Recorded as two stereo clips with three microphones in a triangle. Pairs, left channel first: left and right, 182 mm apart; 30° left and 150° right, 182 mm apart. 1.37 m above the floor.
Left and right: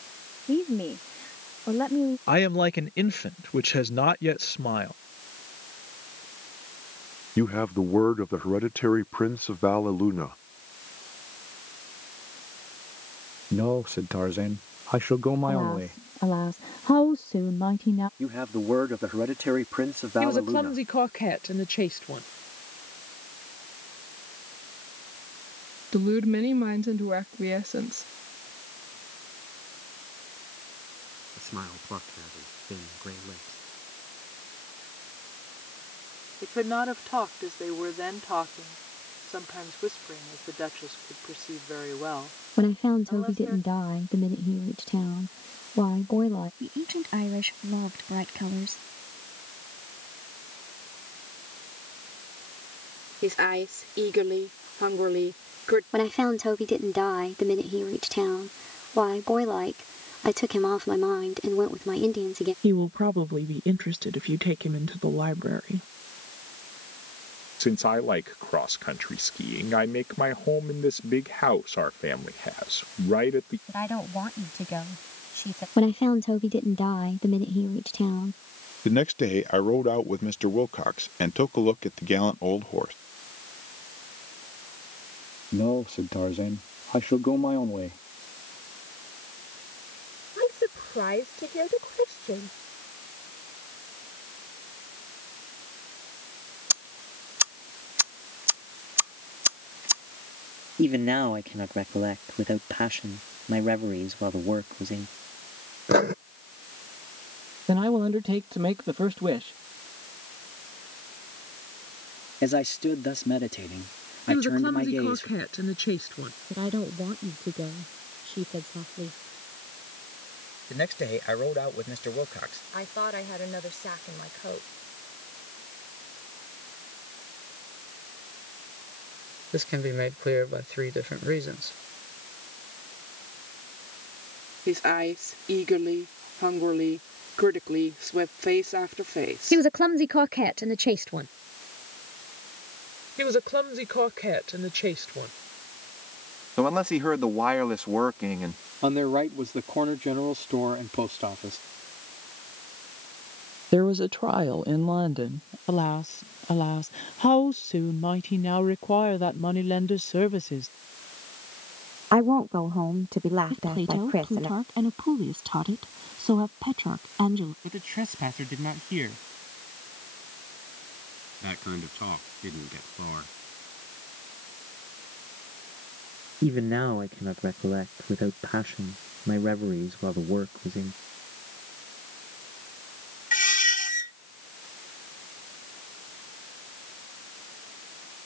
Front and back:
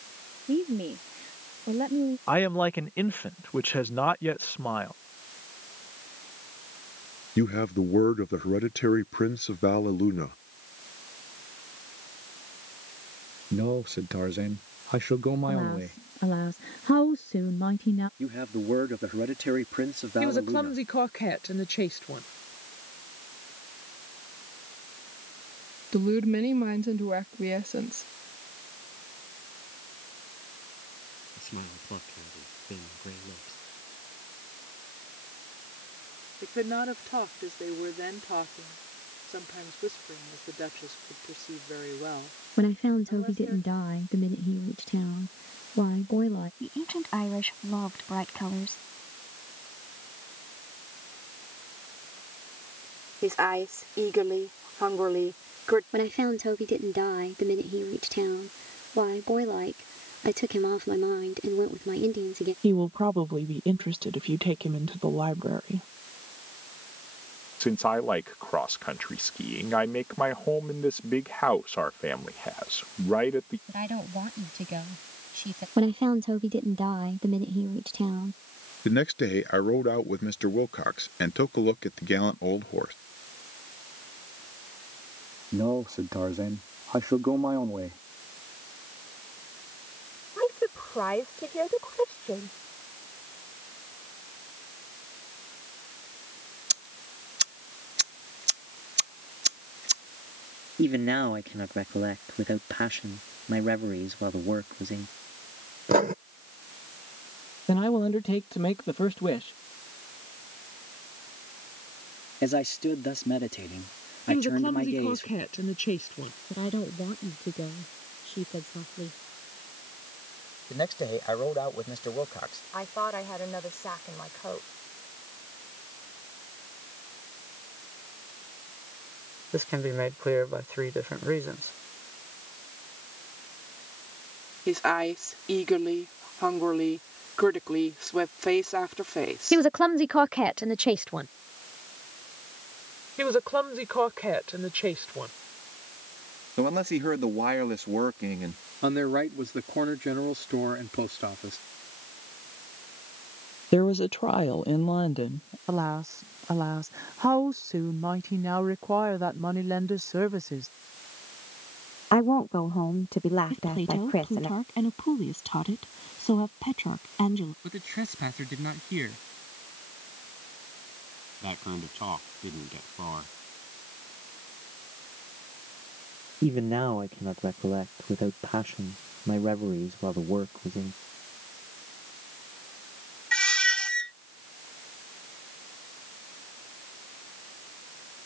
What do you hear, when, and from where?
0.5 s a woman speaking: 170° left
2.3 s a man speaking: 105° left
7.4 s a man speaking: 10° left
13.5 s a man speaking: 170° right
15.5 s a woman speaking: 30° left
18.2 s a man speaking: 170° right
20.2 s a woman speaking: 55° left
25.9 s a woman speaking: 115° right
31.4 s a man speaking: 15° right
36.4 s a woman speaking: 175° right
42.6 s a woman speaking: 30° left
46.6 s a woman speaking: 55° right
53.2 s a woman speaking: 75° right
55.9 s a woman speaking: straight behind
62.6 s a woman speaking: 90° right
67.6 s a man speaking: 110° left
73.7 s a woman speaking: 165° left
75.8 s a woman speaking: 150° left
78.8 s a man speaking: 45° left
85.5 s a man speaking: 140° left
90.4 s a woman speaking: 110° left
96.7 s ticking: 170° right
100.8 s a man speaking: 130° right
105.9 s writing: 110° right
107.7 s a man speaking: 30° right
112.4 s a man speaking: 65° left
114.3 s a woman speaking: 80° left
116.5 s a woman speaking: 30° right
120.7 s a man speaking: 95° left
122.7 s a woman speaking: 105° left
129.5 s a man speaking: 70° right
134.7 s a woman speaking: 60° right
139.5 s a woman speaking: 65° right
143.2 s a woman speaking: 70° right
146.6 s a man speaking: 175° right
148.8 s a man speaking: 140° right
153.7 s a woman speaking: 30° right
155.7 s a woman speaking: 140° left
162.1 s a woman speaking: 30° right
163.5 s a woman speaking: 25° right
167.6 s a man speaking: 135° right
171.4 s a man speaking: 90° right
176.4 s a man speaking: 95° right
183.3 s a squeak: 110° left